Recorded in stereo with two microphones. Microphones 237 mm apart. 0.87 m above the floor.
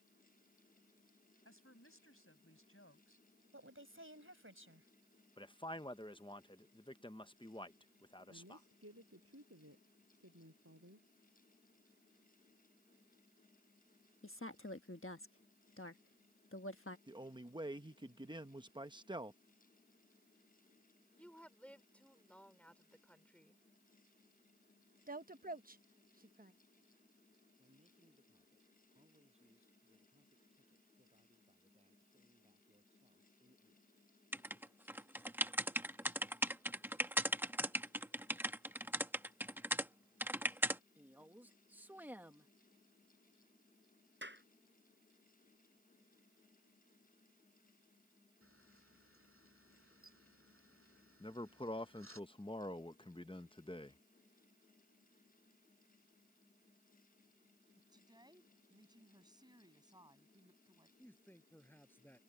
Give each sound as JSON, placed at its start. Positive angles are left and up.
{"t": 1.4, "sound": "a woman speaking", "side_deg": 65}
{"t": 3.5, "sound": "a woman speaking", "side_deg": -60}
{"t": 5.4, "sound": "a man speaking", "side_deg": 20}
{"t": 8.3, "sound": "a woman speaking", "side_deg": -75}
{"t": 14.2, "sound": "a woman speaking", "side_deg": 60}
{"t": 17.1, "sound": "a man speaking", "side_deg": -20}
{"t": 21.2, "sound": "a woman speaking", "side_deg": 5}
{"t": 25.1, "sound": "a woman speaking", "side_deg": -35}
{"t": 27.6, "sound": "a man speaking", "side_deg": -25}
{"t": 34.3, "sound": "writing", "side_deg": -10}
{"t": 41.0, "sound": "a woman speaking", "side_deg": -10}
{"t": 44.2, "sound": "a clap", "side_deg": -50}
{"t": 48.4, "sound": "a camera shutter", "side_deg": -65}
{"t": 51.2, "sound": "a man speaking", "side_deg": 20}
{"t": 57.8, "sound": "a woman speaking", "side_deg": -15}
{"t": 61.0, "sound": "a man speaking", "side_deg": 10}